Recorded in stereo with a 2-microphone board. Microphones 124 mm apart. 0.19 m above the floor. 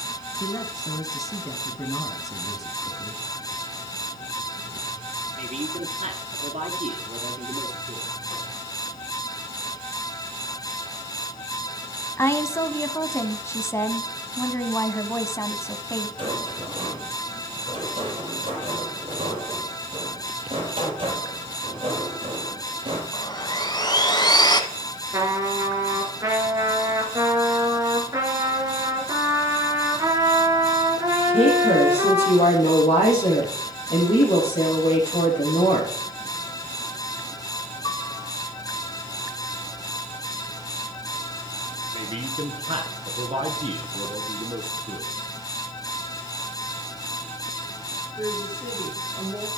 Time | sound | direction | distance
0.4 | a man speaking | 30° left (ahead or behind) | 1.2 m
5.4 | a man speaking | 65° right (ahead or behind) | 2 m
12.2 | a woman speaking | 25° left (ahead or behind) | 1.1 m
16.2 | a rattle | 40° right (ahead or behind) | 7 m
23.1 | sawing | 35° left (ahead or behind) | 1.6 m
25.1 | a trumpet | 25° right (ahead or behind) | 3 m
31.3 | a woman speaking | 50° left (ahead or behind) | 8.5 m
37.8 | a piano | 35° left (ahead or behind) | 3 m
41.9 | a man speaking | 40° right (ahead or behind) | 3 m
48.2 | a woman speaking | 15° left (ahead or behind) | 9 m